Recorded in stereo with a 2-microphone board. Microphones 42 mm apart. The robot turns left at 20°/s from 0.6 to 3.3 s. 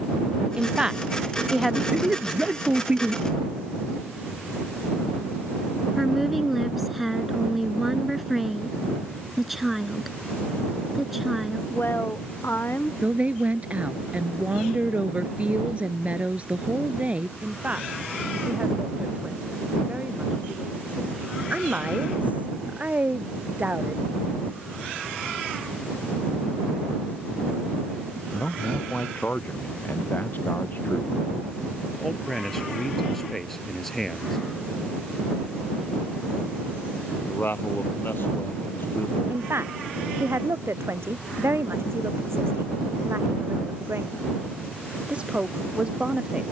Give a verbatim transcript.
In fact, he had written a dreadful thing. Her moving lips had only one refrain. The child. The child. Well, I'm... So they went out and wandered over fields and meadows the whole day. In fact, he had also twins, very much bigger. I might. I doubt it. Not half like charging, and that's God's truth. Old Prentice relieved his face in his hands. The rattle of the nestle was good. In fact, he had looked at twenty, very much as he looked at sixty, lacking a little of the grain. This Pope was Boniface.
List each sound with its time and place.
0.6 s a woman speaking: 20° right (ahead or behind); by 1.8 s centre (ahead or behind)
1.9 s a man speaking: 15° right (ahead or behind); by 3.1 s 30° right (ahead or behind)
6.0 s a woman speaking: 5° right (ahead or behind)
11.7 s a woman speaking: 55° left (ahead or behind)
13.0 s a woman speaking: 30° right (ahead or behind)
17.4 s a woman speaking: 30° right (ahead or behind)
21.5 s a woman speaking: 35° right (ahead or behind)
28.3 s a man speaking: 45° left (ahead or behind)
32.0 s a man speaking: 5° left (ahead or behind)
37.3 s a man speaking: 55° left (ahead or behind)
39.3 s a woman speaking: 75° right (ahead or behind)
45.1 s a woman speaking: 25° right (ahead or behind)